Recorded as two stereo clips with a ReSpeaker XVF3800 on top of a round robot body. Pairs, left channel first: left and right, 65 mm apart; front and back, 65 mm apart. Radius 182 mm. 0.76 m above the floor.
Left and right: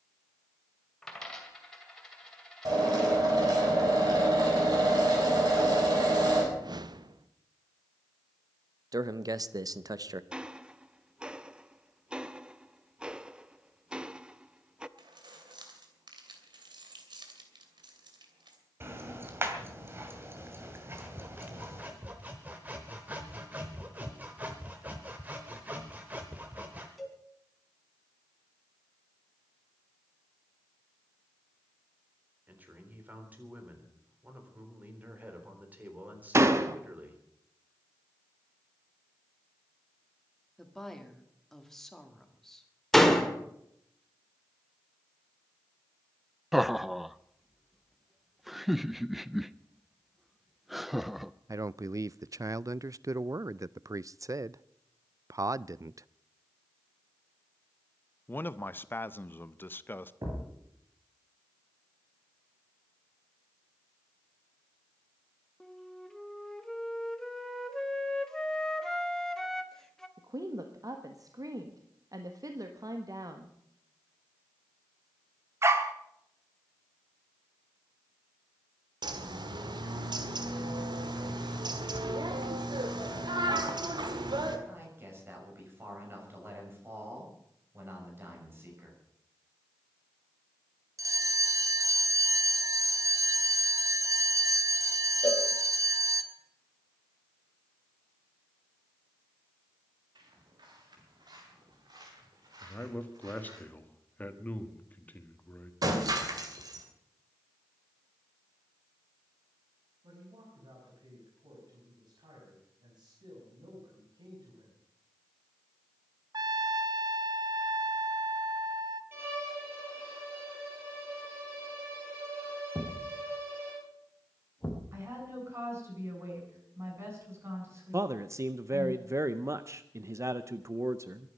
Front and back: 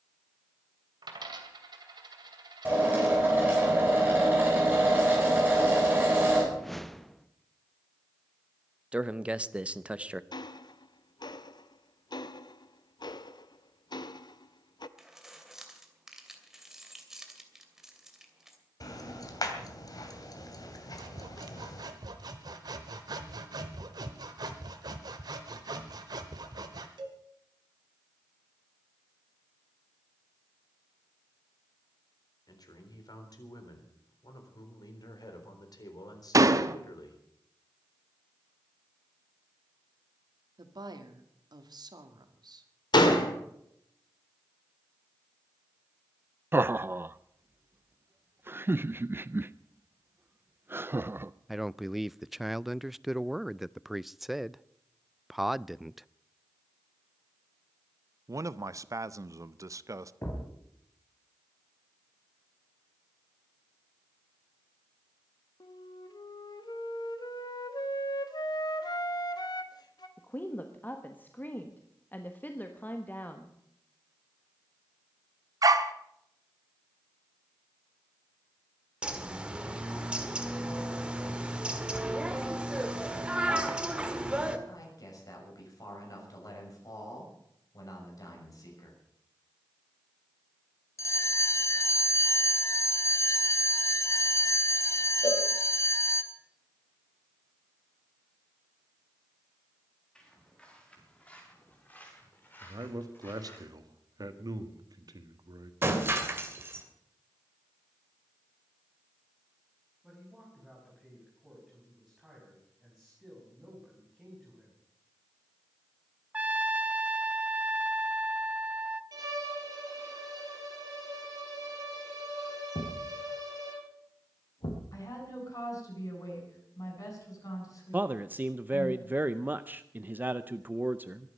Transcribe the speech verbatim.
Durham guessed this and touched her. Entering, he found two women, one of whom leaned her head upon the table and sobbed bitterly. The buyer of sorrows. I don't believe the child understood a word that the priest said. Pod didn't. One of my spasms of disgust. The queen looked up and screamed, and the fiddler climbed down. I guess that will be far enough to let him fall, went on the Diamond Seeker. I left Glassdale at noon, continued Wright. But he walked about the paved court till he was tired, and still nobody came to him. I had no cause to be awake. My best was gone to sleep. Father, it seemed, varied very much in his attitude towards her.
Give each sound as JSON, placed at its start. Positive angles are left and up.
{"t": 1.0, "sound": "a dropped coin", "azimuth_deg": 175, "distance_m": 2.5}
{"t": 2.6, "sound": "a drill", "azimuth_deg": -120, "distance_m": 8.0}
{"t": 6.5, "sound": "a whoosh", "azimuth_deg": -90, "distance_m": 1.0}
{"t": 8.9, "sound": "a man speaking", "azimuth_deg": -110, "distance_m": 1.0}
{"t": 10.3, "sound": "ticking", "azimuth_deg": -10, "distance_m": 0.7}
{"t": 15.0, "sound": "keys jangling", "azimuth_deg": -95, "distance_m": 3.0}
{"t": 18.8, "sound": "ticking", "azimuth_deg": -30, "distance_m": 2.5}
{"t": 21.0, "sound": "sawing", "azimuth_deg": -160, "distance_m": 0.7}
{"t": 27.0, "sound": "a cowbell", "azimuth_deg": 180, "distance_m": 1.5}
{"t": 32.5, "sound": "a man speaking", "azimuth_deg": -25, "distance_m": 4.0}
{"t": 36.3, "sound": "a door slam", "azimuth_deg": -140, "distance_m": 1.1}
{"t": 40.6, "sound": "a woman speaking", "azimuth_deg": 175, "distance_m": 2.0}
{"t": 42.9, "sound": "a door slam", "azimuth_deg": 5, "distance_m": 2.0}
{"t": 46.5, "sound": "laughter", "azimuth_deg": -175, "distance_m": 0.6}
{"t": 51.5, "sound": "a man speaking", "azimuth_deg": -95, "distance_m": 0.5}
{"t": 58.3, "sound": "a man speaking", "azimuth_deg": 145, "distance_m": 0.7}
{"t": 60.2, "sound": "a thud", "azimuth_deg": -50, "distance_m": 5.0}
{"t": 65.6, "sound": "a flute", "azimuth_deg": 5, "distance_m": 1.6}
{"t": 70.2, "sound": "a woman speaking", "azimuth_deg": -60, "distance_m": 1.5}
{"t": 75.6, "sound": "a dog barking", "azimuth_deg": -145, "distance_m": 1.0}
{"t": 79.0, "sound": "a bird", "azimuth_deg": -105, "distance_m": 1.7}
{"t": 84.7, "sound": "a man speaking", "azimuth_deg": -35, "distance_m": 6.5}
{"t": 91.0, "sound": "a bell", "azimuth_deg": -50, "distance_m": 1.5}
{"t": 95.2, "sound": "a cowbell", "azimuth_deg": 0, "distance_m": 8.0}
{"t": 100.2, "sound": "footsteps", "azimuth_deg": -80, "distance_m": 8.0}
{"t": 102.6, "sound": "a man speaking", "azimuth_deg": 155, "distance_m": 1.8}
{"t": 105.8, "sound": "breaking glass", "azimuth_deg": -125, "distance_m": 2.5}
{"t": 110.0, "sound": "a man speaking", "azimuth_deg": -100, "distance_m": 6.0}
{"t": 116.3, "sound": "a trumpet", "azimuth_deg": -110, "distance_m": 0.8}
{"t": 119.1, "sound": "a violin", "azimuth_deg": -150, "distance_m": 4.5}
{"t": 122.8, "sound": "a thud", "azimuth_deg": 15, "distance_m": 4.0}
{"t": 124.9, "sound": "a woman speaking", "azimuth_deg": -40, "distance_m": 8.5}
{"t": 127.9, "sound": "a man speaking", "azimuth_deg": -125, "distance_m": 0.8}